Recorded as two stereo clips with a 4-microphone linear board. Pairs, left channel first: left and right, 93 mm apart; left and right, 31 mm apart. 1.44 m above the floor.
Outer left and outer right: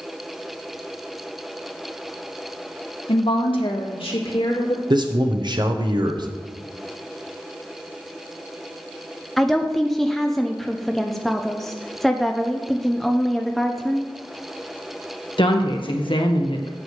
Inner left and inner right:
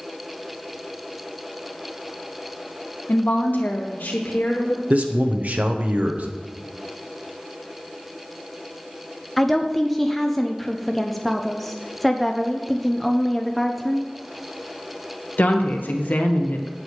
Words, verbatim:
Involuntarily, she peered over. This woman shall be yours. I don't think he has any proof against Baldos, said Beverly, thinking only of the guardsman. Dante examined it.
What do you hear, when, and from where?
3.1 s a woman speaking: 70° left (ahead or behind), 1.0 m; by 4.8 s 75° left (ahead or behind), 2.5 m
4.9 s a man speaking: 55° right (ahead or behind), 0.9 m
9.4 s a woman speaking: 5° left (ahead or behind), 0.5 m
15.4 s a woman speaking: 65° left (ahead or behind), 1.2 m